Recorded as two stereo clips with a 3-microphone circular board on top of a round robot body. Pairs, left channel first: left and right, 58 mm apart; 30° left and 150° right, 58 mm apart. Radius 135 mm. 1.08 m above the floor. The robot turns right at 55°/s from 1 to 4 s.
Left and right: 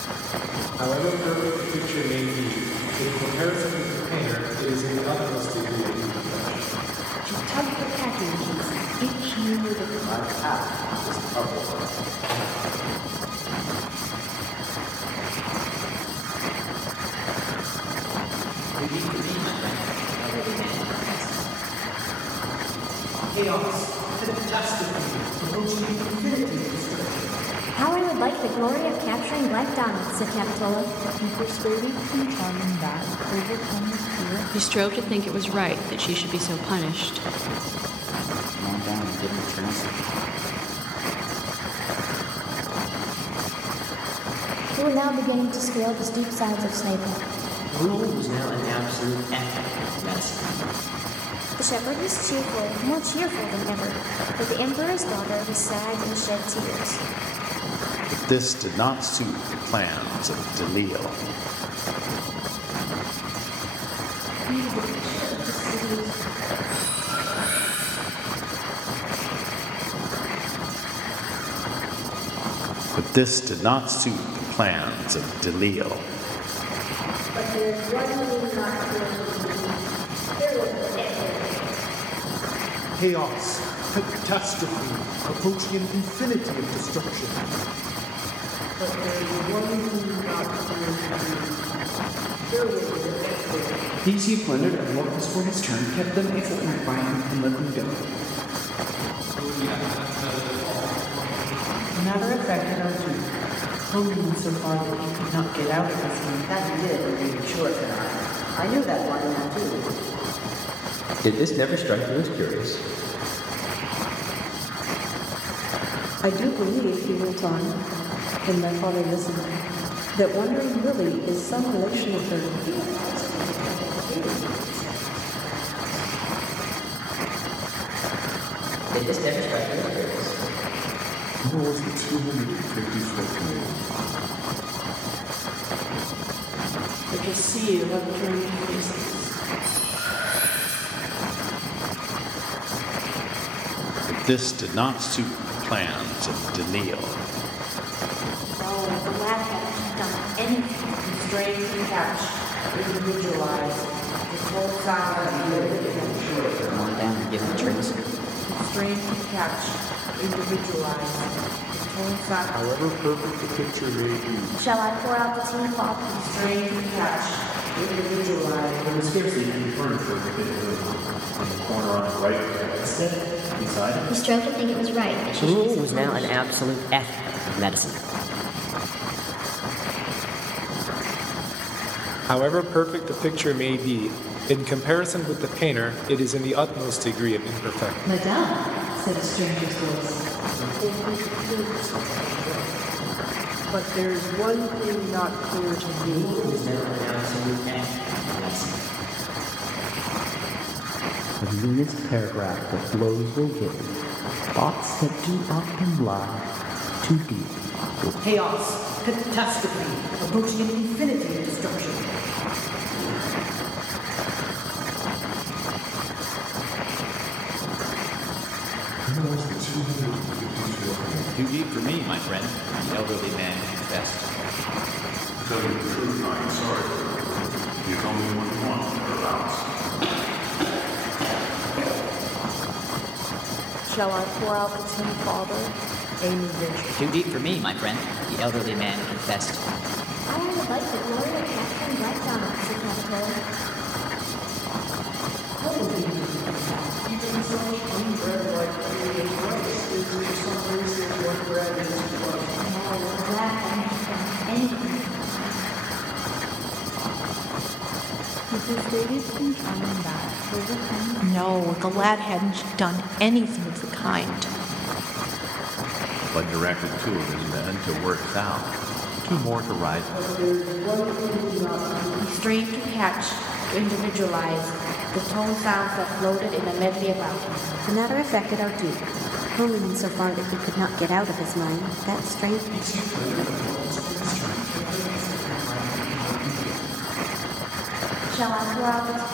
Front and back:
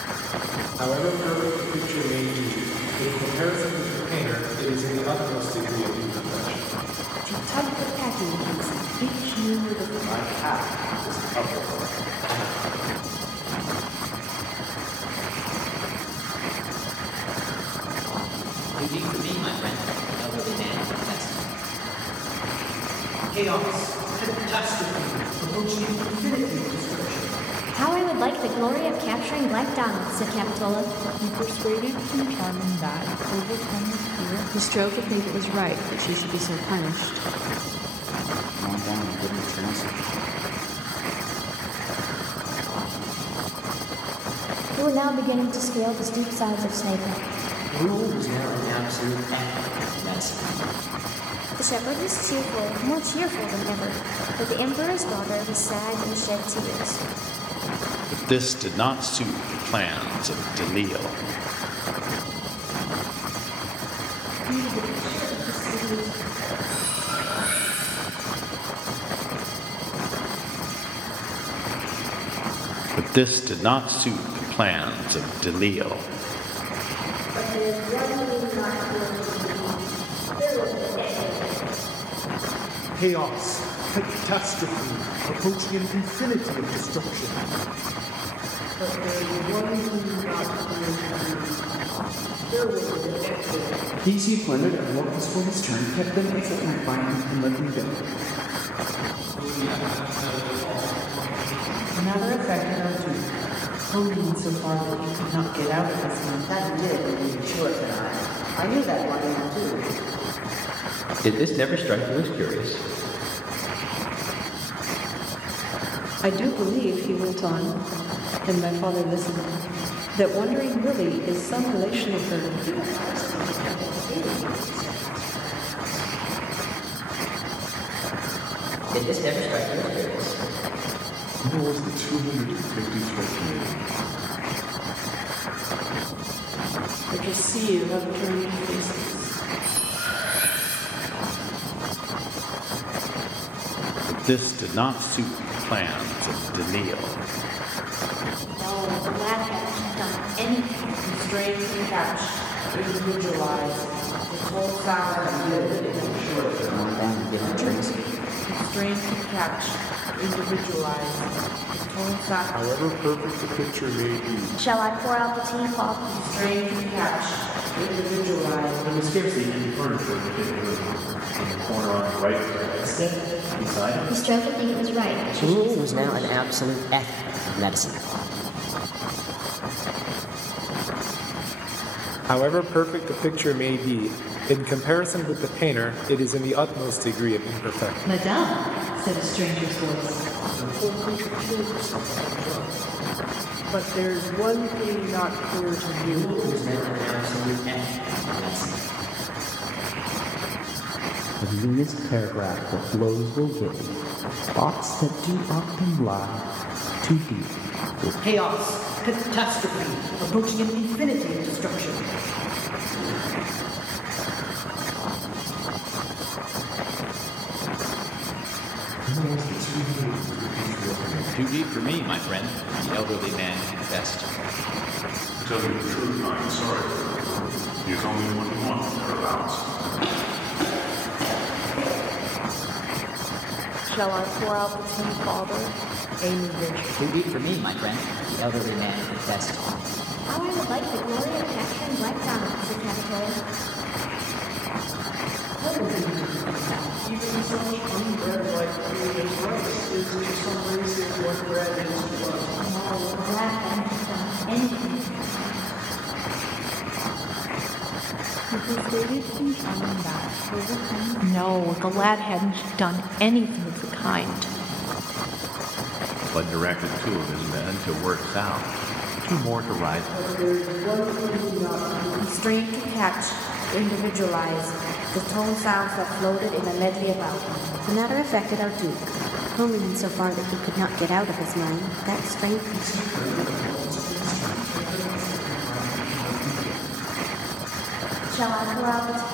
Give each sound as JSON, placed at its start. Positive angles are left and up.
{"t": 0.8, "sound": "a man speaking", "azimuth_deg": 110, "distance_m": 3.0}
{"t": 7.2, "sound": "a woman speaking", "azimuth_deg": -20, "distance_m": 1.4}
{"t": 10.0, "sound": "a man speaking", "azimuth_deg": 60, "distance_m": 1.5}
{"t": 12.2, "sound": "a microwave", "azimuth_deg": 30, "distance_m": 2.0}
{"t": 18.8, "sound": "a man speaking", "azimuth_deg": -55, "distance_m": 1.6}
{"t": 23.3, "sound": "a man speaking", "azimuth_deg": -80, "distance_m": 3.5}
{"t": 27.8, "sound": "a woman speaking", "azimuth_deg": 130, "distance_m": 1.1}
{"t": 31.2, "sound": "a woman speaking", "azimuth_deg": 90, "distance_m": 0.5}
{"t": 34.5, "sound": "a woman speaking", "azimuth_deg": -170, "distance_m": 0.7}
{"t": 38.6, "sound": "a man speaking", "azimuth_deg": 55, "distance_m": 0.7}
{"t": 44.8, "sound": "a woman speaking", "azimuth_deg": -115, "distance_m": 0.7}
{"t": 47.7, "sound": "a man speaking", "azimuth_deg": 25, "distance_m": 1.2}
{"t": 51.6, "sound": "a woman speaking", "azimuth_deg": 60, "distance_m": 0.7}
{"t": 58.1, "sound": "a man speaking", "azimuth_deg": 110, "distance_m": 0.5}
{"t": 64.5, "sound": "a woman speaking", "azimuth_deg": -105, "distance_m": 1.1}
{"t": 66.7, "sound": "cutlery clinking", "azimuth_deg": -50, "distance_m": 4.5}
{"t": 73.0, "sound": "a man speaking", "azimuth_deg": -95, "distance_m": 0.6}
{"t": 77.3, "sound": "a woman speaking", "azimuth_deg": 0, "distance_m": 4.5}
{"t": 83.0, "sound": "a man speaking", "azimuth_deg": 60, "distance_m": 0.9}
{"t": 88.8, "sound": "a woman speaking", "azimuth_deg": -120, "distance_m": 1.6}
{"t": 94.0, "sound": "a man speaking", "azimuth_deg": 10, "distance_m": 0.7}
{"t": 99.4, "sound": "a man speaking", "azimuth_deg": -20, "distance_m": 3.0}
{"t": 102.0, "sound": "a woman speaking", "azimuth_deg": 155, "distance_m": 1.5}
{"t": 106.5, "sound": "a man speaking", "azimuth_deg": 40, "distance_m": 1.5}
{"t": 111.2, "sound": "a man speaking", "azimuth_deg": 95, "distance_m": 0.6}
{"t": 116.2, "sound": "a woman speaking", "azimuth_deg": 115, "distance_m": 1.1}
{"t": 122.6, "sound": "a woman speaking", "azimuth_deg": -45, "distance_m": 3.5}
{"t": 128.9, "sound": "a man speaking", "azimuth_deg": -95, "distance_m": 2.5}
{"t": 131.4, "sound": "a man speaking", "azimuth_deg": 140, "distance_m": 1.1}
{"t": 137.1, "sound": "a woman speaking", "azimuth_deg": -25, "distance_m": 1.7}
{"t": 139.6, "sound": "cutlery clinking", "azimuth_deg": -90, "distance_m": 1.8}
{"t": 144.1, "sound": "a man speaking", "azimuth_deg": 15, "distance_m": 0.6}
{"t": 148.5, "sound": "a woman speaking", "azimuth_deg": 140, "distance_m": 1.5}
{"t": 151.0, "sound": "a woman speaking", "azimuth_deg": -30, "distance_m": 3.5}
{"t": 155.1, "sound": "a man speaking", "azimuth_deg": -70, "distance_m": 5.0}
{"t": 156.7, "sound": "a man speaking", "azimuth_deg": 5, "distance_m": 0.9}
{"t": 158.5, "sound": "a woman speaking", "azimuth_deg": -35, "distance_m": 1.0}
{"t": 162.5, "sound": "a man speaking", "azimuth_deg": -105, "distance_m": 0.6}
{"t": 164.6, "sound": "a woman speaking", "azimuth_deg": -45, "distance_m": 1.0}
{"t": 166.1, "sound": "a woman speaking", "azimuth_deg": -85, "distance_m": 2.5}
{"t": 168.8, "sound": "a man speaking", "azimuth_deg": -80, "distance_m": 1.7}
{"t": 174.1, "sound": "a woman speaking", "azimuth_deg": -175, "distance_m": 1.3}
{"t": 175.4, "sound": "a man speaking", "azimuth_deg": -145, "distance_m": 0.5}
{"t": 182.3, "sound": "a man speaking", "azimuth_deg": -5, "distance_m": 0.5}
{"t": 188.1, "sound": "a woman speaking", "azimuth_deg": -75, "distance_m": 1.3}
{"t": 190.6, "sound": "a man speaking", "azimuth_deg": -55, "distance_m": 1.9}
{"t": 193.7, "sound": "a woman speaking", "azimuth_deg": -15, "distance_m": 0.9}
{"t": 196.1, "sound": "a man speaking", "azimuth_deg": -95, "distance_m": 4.0}
{"t": 201.4, "sound": "a woman speaking", "azimuth_deg": 40, "distance_m": 0.5}
{"t": 208.2, "sound": "a man speaking", "azimuth_deg": -35, "distance_m": 1.2}
{"t": 212.8, "sound": "a drawer", "azimuth_deg": -95, "distance_m": 3.0}
{"t": 219.1, "sound": "a man speaking", "azimuth_deg": 30, "distance_m": 4.0}
{"t": 221.3, "sound": "a man speaking", "azimuth_deg": -40, "distance_m": 0.8}
{"t": 225.4, "sound": "a man speaking", "azimuth_deg": -50, "distance_m": 3.5}
{"t": 230.0, "sound": "footsteps", "azimuth_deg": -15, "distance_m": 3.5}
{"t": 233.9, "sound": "a woman speaking", "azimuth_deg": 75, "distance_m": 0.6}
{"t": 237.0, "sound": "a man speaking", "azimuth_deg": 180, "distance_m": 0.6}
{"t": 240.3, "sound": "a woman speaking", "azimuth_deg": 110, "distance_m": 0.8}
{"t": 245.6, "sound": "a woman speaking", "azimuth_deg": -40, "distance_m": 4.5}
{"t": 247.1, "sound": "a woman speaking", "azimuth_deg": -35, "distance_m": 2.5}
{"t": 252.6, "sound": "a woman speaking", "azimuth_deg": -25, "distance_m": 1.9}
{"t": 258.5, "sound": "a woman speaking", "azimuth_deg": 60, "distance_m": 0.6}
{"t": 261.2, "sound": "a woman speaking", "azimuth_deg": 0, "distance_m": 0.5}
{"t": 266.3, "sound": "a man speaking", "azimuth_deg": -115, "distance_m": 0.7}
{"t": 270.1, "sound": "a woman speaking", "azimuth_deg": -90, "distance_m": 2.0}
{"t": 272.2, "sound": "a woman speaking", "azimuth_deg": -15, "distance_m": 0.9}
{"t": 277.9, "sound": "a woman speaking", "azimuth_deg": -120, "distance_m": 0.5}
{"t": 282.7, "sound": "a man speaking", "azimuth_deg": 30, "distance_m": 3.0}
{"t": 288.3, "sound": "a woman speaking", "azimuth_deg": -15, "distance_m": 2.0}